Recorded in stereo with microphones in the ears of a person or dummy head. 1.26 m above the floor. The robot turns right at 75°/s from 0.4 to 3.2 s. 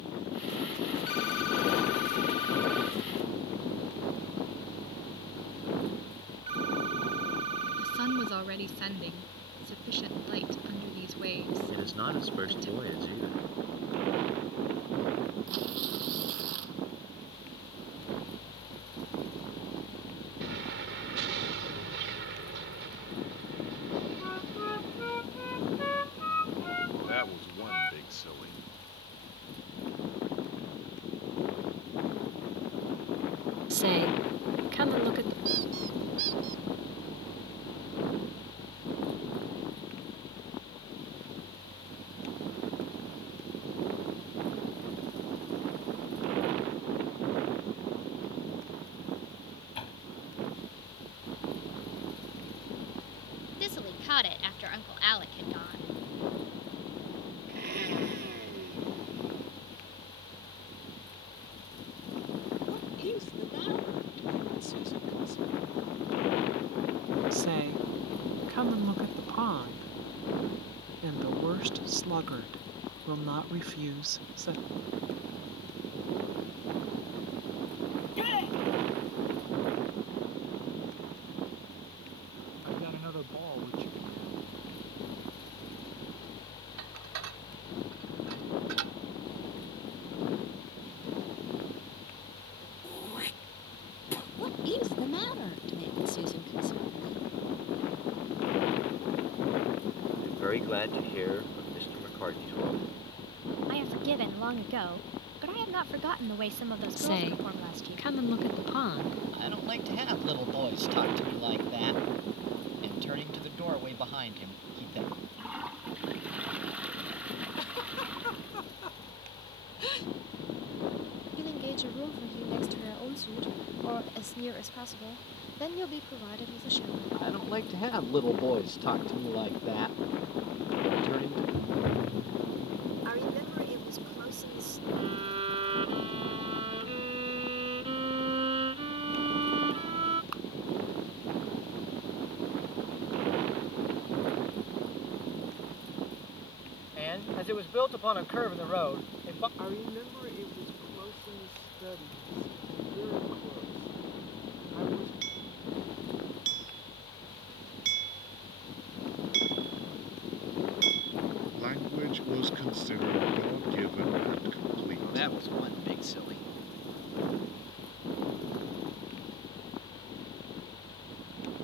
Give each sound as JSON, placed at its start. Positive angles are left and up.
{"t": 1.1, "sound": "a phone ringing", "azimuth_deg": 55}
{"t": 7.8, "sound": "a woman speaking", "side_deg": -50}
{"t": 11.7, "sound": "a man speaking", "side_deg": -25}
{"t": 15.5, "sound": "tearing paper", "side_deg": -85}
{"t": 20.4, "sound": "an explosion", "side_deg": -55}
{"t": 24.2, "sound": "a flute", "side_deg": 5}
{"t": 26.9, "sound": "a man speaking", "side_deg": 65}
{"t": 33.7, "sound": "a woman speaking", "side_deg": -55}
{"t": 35.5, "sound": "a squeak", "side_deg": -60}
{"t": 49.7, "sound": "a door slam", "side_deg": 25}
{"t": 53.6, "sound": "a woman speaking", "side_deg": 45}
{"t": 57.5, "sound": "a blender", "side_deg": -55}
{"t": 62.7, "sound": "a woman speaking", "side_deg": 45}
{"t": 67.3, "sound": "a woman speaking", "side_deg": -75}
{"t": 78.0, "sound": "a shout", "side_deg": 30}
{"t": 82.6, "sound": "a man speaking", "side_deg": -85}
{"t": 86.8, "sound": "dishes clattering", "side_deg": -75}
{"t": 92.8, "sound": "throat clearing", "side_deg": 15}
{"t": 94.4, "sound": "a woman speaking", "side_deg": 25}
{"t": 100.2, "sound": "a man speaking", "side_deg": 10}
{"t": 103.7, "sound": "a woman speaking", "side_deg": -80}
{"t": 107.0, "sound": "a woman speaking", "side_deg": 60}
{"t": 109.3, "sound": "a man speaking", "side_deg": -35}
{"t": 115.1, "sound": "a toilet flushing", "side_deg": -10}
{"t": 117.5, "sound": "a giggle", "side_deg": 25}
{"t": 121.4, "sound": "a woman speaking", "side_deg": 15}
{"t": 127.1, "sound": "a man speaking", "side_deg": 25}
{"t": 131.5, "sound": "tapping", "side_deg": -65}
{"t": 133.1, "sound": "a woman speaking", "side_deg": -75}
{"t": 135.0, "sound": "a violin", "side_deg": -35}
{"t": 140.3, "sound": "a camera shutter", "side_deg": -90}
{"t": 147.0, "sound": "a man speaking", "side_deg": 5}
{"t": 149.6, "sound": "a woman speaking", "side_deg": -15}
{"t": 155.2, "sound": "hammering", "side_deg": -40}
{"t": 161.6, "sound": "a man speaking", "side_deg": -40}
{"t": 165.0, "sound": "a man speaking", "side_deg": 55}